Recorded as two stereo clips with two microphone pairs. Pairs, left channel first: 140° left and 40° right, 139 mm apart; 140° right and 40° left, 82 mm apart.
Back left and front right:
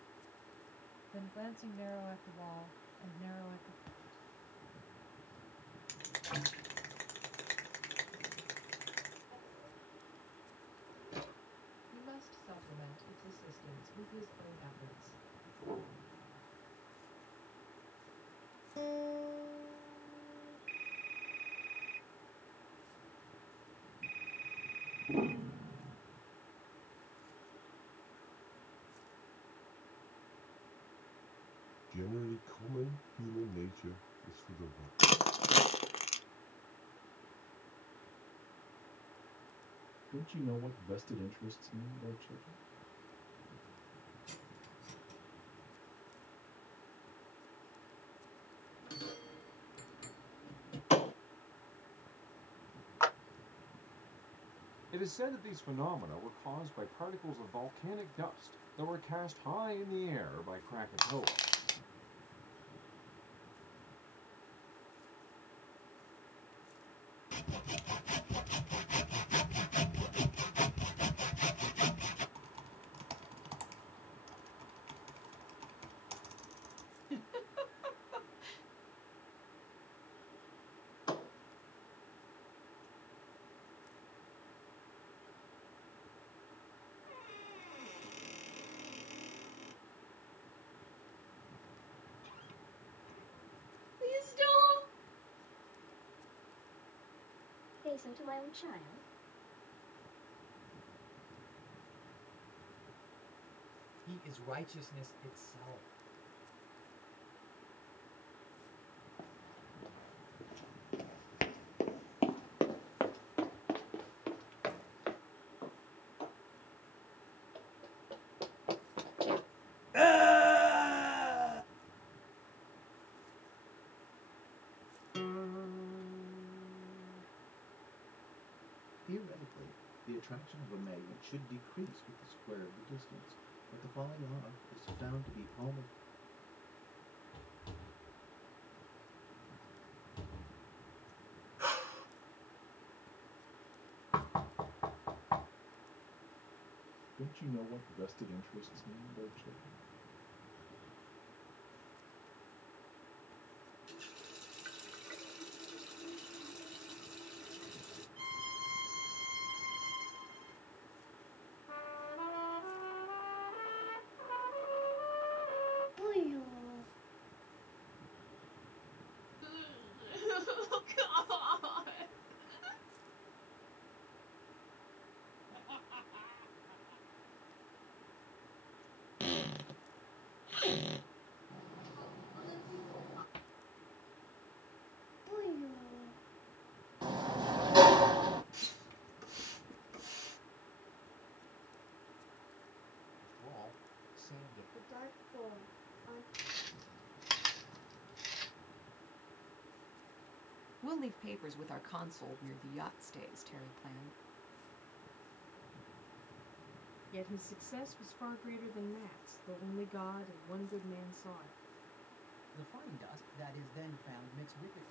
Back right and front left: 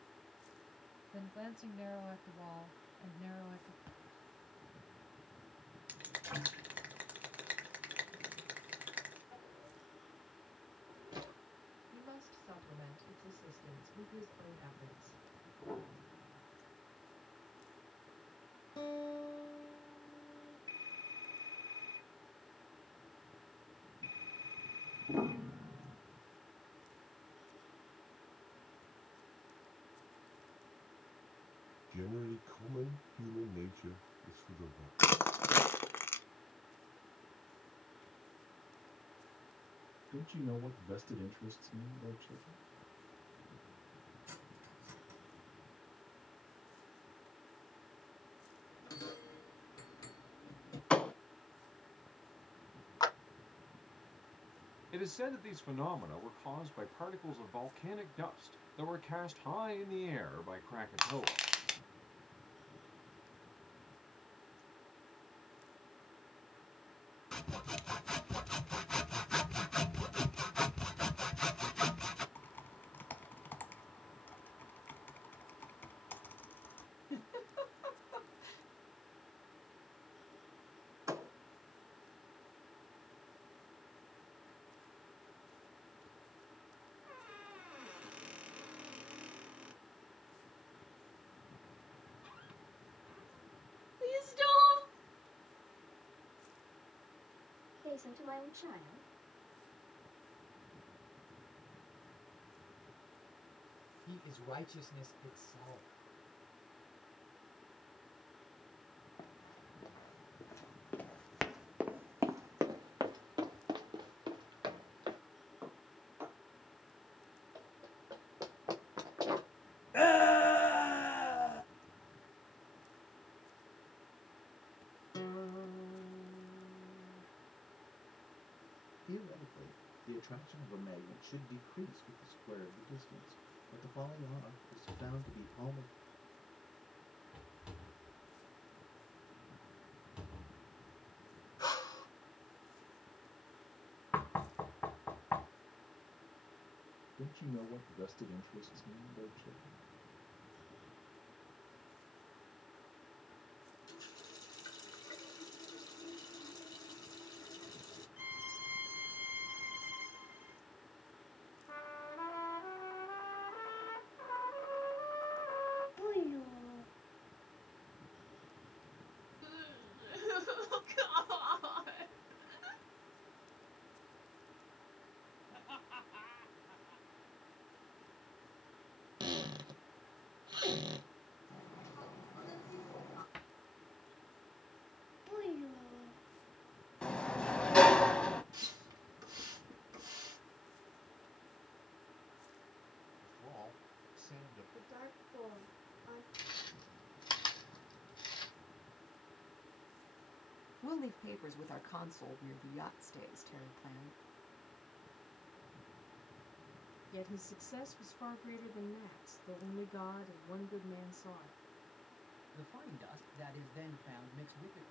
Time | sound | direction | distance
1.1 | a woman speaking | 110° left | 1.0 m
3.9 | a splash | 50° left | 1.5 m
5.9 | a finger snap | 90° left | 1.1 m
9.3 | a drawer | 20° left | 2.5 m
11.9 | a woman speaking | 15° left | 3 m
15.6 | a piano | 55° right | 1.5 m
18.8 | a guitar | 155° right | 2 m
20.7 | a phone ringing | 50° left | 2.5 m
25.1 | a piano | 20° right | 0.8 m
31.9 | a man speaking | 80° left | 1.6 m
35.0 | crushing | 170° left | 0.5 m
40.1 | a man speaking | 20° left | 1.8 m
44.3 | cutlery clinking | 15° right | 1.7 m
48.7 | a bell | 170° right | 1.9 m
50.9 | a thud | 150° left | 0.6 m
53.0 | a clap | 155° right | 1.5 m
54.9 | a man speaking | 40° right | 1.1 m
61.0 | crushing | 130° left | 0.5 m
67.3 | sawing | 145° left | 0.5 m
72.3 | typing on a keyboard | 80° right | 0.7 m
77.1 | a giggle | 135° right | 1.6 m
81.1 | a thud | 85° left | 0.6 m
87.1 | a squeak | 120° left | 0.9 m
94.0 | crying | 45° right | 1.0 m
97.8 | a woman speaking | 60° left | 1.8 m
104.1 | a man speaking | 135° right | 2.5 m
109.2 | running footsteps | 170° right | 1.4 m
115.6 | dishes clattering | 100° left | 1.3 m
117.5 | running footsteps | 5° left | 2.5 m
119.9 | a shout | 120° right | 1.2 m
125.1 | a guitar | 135° right | 1.1 m
129.1 | a man speaking | 150° right | 1.7 m
134.9 | a cupboard door | 115° left | 1.5 m
141.6 | breathing | 115° right | 1.1 m
144.1 | knocking | 175° left | 1.0 m
147.2 | a man speaking | 145° right | 1.9 m
153.9 | a running tap | 125° right | 1.7 m
158.2 | a violin | 10° right | 1.6 m
161.7 | a trumpet | straight behind | 1.4 m
166.0 | a child speaking | 145° right | 0.6 m
169.4 | crying | 15° left | 1.7 m
175.5 | laughter | 60° right | 1.9 m
179.2 | a squeak | 60° left | 0.6 m
181.5 | a bird | 175° right | 1.7 m
183.3 | a cupboard door | 130° left | 0.6 m
185.3 | a child speaking | 130° left | 0.6 m
187.0 | a sliding door | 75° right | 0.6 m
188.5 | a splash | 20° left | 2 m
193.2 | a man speaking | 115° left | 1.7 m
194.7 | a woman speaking | 10° left | 2.5 m
196.3 | chewing | 135° right | 1.4 m
200.8 | a woman speaking | 135° right | 1.3 m
207.1 | a woman speaking | 145° right | 1.8 m
212.5 | a man speaking | 5° left | 1.1 m